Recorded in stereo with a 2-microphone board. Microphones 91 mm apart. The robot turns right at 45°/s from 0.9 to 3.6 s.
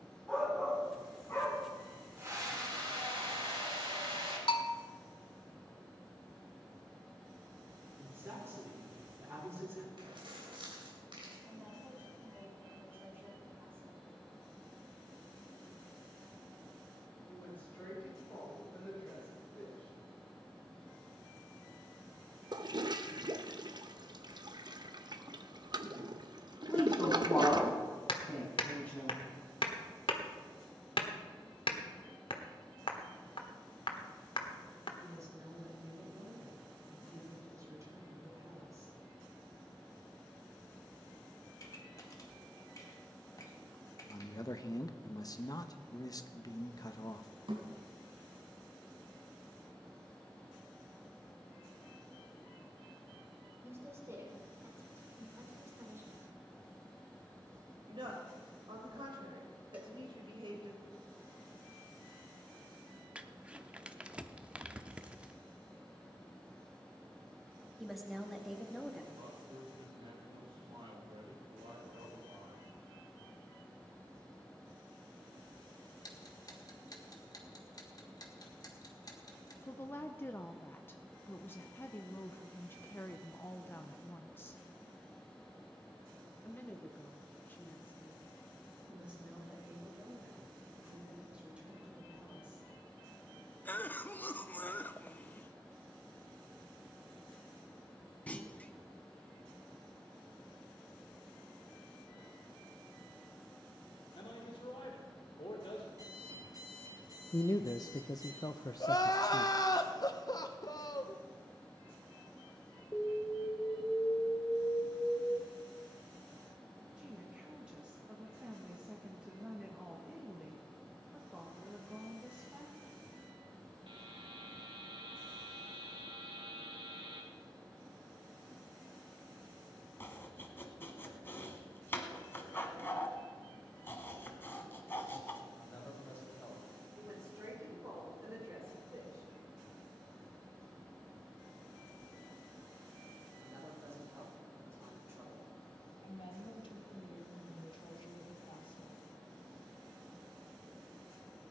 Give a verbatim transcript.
On the other hand, you must not risk being cut off. No, on the contrary, that's me to behave differently. You must now let David know about it. So the lad did all that, for it was a heavy load for him to carry them all down at once. A minute ago, she answered, you must now let David know that David has returned to the palace. And I was right, or doesn't. He knew this because he felt her suck his teeth. Gina Countess, of a family second to none in all Italy, her father a grand Spaniard. He went straight to the bowl and addressed the fish. Another pleasant help in time of trouble. A man never took from the treasury of the castle.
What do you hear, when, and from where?
0.3 s a shout: 10° left, 3 m; by 1.7 s 45° left, 3 m
2.2 s a scream: 150° right, 6.5 m; by 4.4 s 85° right, 6.5 m
4.5 s a bell: 70° left (ahead or behind), 1.1 m
8.0 s a woman speaking: 25° right (ahead or behind), 3.5 m
10.0 s keys jangling: 65° right (ahead or behind), 3.5 m
11.5 s a woman speaking: 20° right (ahead or behind), 2.5 m
17.3 s a woman speaking: 20° left (ahead or behind), 4 m
22.5 s a toilet flushing: 50° right (ahead or behind), 0.7 m
26.7 s a woman speaking: 15° left (ahead or behind), 6.5 m
28.1 s hammering: 70° left (ahead or behind), 1.3 m
35.0 s a woman speaking: 35° right (ahead or behind), 6 m
41.6 s a pop: 40° left (ahead or behind), 1.7 m
44.1 s a man speaking: 40° left (ahead or behind), 0.9 m
47.5 s a thud: 80° right, 3 m
53.6 s a woman speaking: 30° right (ahead or behind), 3 m
57.9 s a woman speaking: 60° right (ahead or behind), 4 m
59.7 s a cowbell: 15° right (ahead or behind), 1.7 m
63.1 s crumpling: 15° right (ahead or behind), 0.7 m
67.8 s a woman speaking: centre (ahead or behind), 1.8 m
69.1 s a man speaking: 75° right (ahead or behind), 4.5 m
75.9 s ticking: 45° left (ahead or behind), 1.9 m
79.6 s a woman speaking: 25° left (ahead or behind), 0.6 m
86.5 s a woman speaking: 20° left (ahead or behind), 0.9 m
88.9 s a woman speaking: 15° right (ahead or behind), 5.5 m
93.7 s a cough: 20° left (ahead or behind), 0.6 m
98.3 s a clunk: 15° left (ahead or behind), 0.8 m
104.2 s a man speaking: 70° left (ahead or behind), 2.5 m
106.0 s an alarm clock: 40° right (ahead or behind), 5 m
107.3 s a man speaking: 40° left (ahead or behind), 0.5 m
108.8 s crying: 45° left (ahead or behind), 0.8 m
112.9 s an alarm: 30° left (ahead or behind), 1.2 m
117.0 s a woman speaking: 10° right (ahead or behind), 1.5 m
123.9 s a buzzer: 70° right (ahead or behind), 2.5 m
130.0 s chopping: 25° left (ahead or behind), 1.3 m
135.6 s a man speaking: 20° left (ahead or behind), 4.5 m
136.9 s a woman speaking: 35° right (ahead or behind), 4 m
143.4 s a man speaking: 30° right (ahead or behind), 5 m
146.0 s a woman speaking: 70° left (ahead or behind), 2.5 m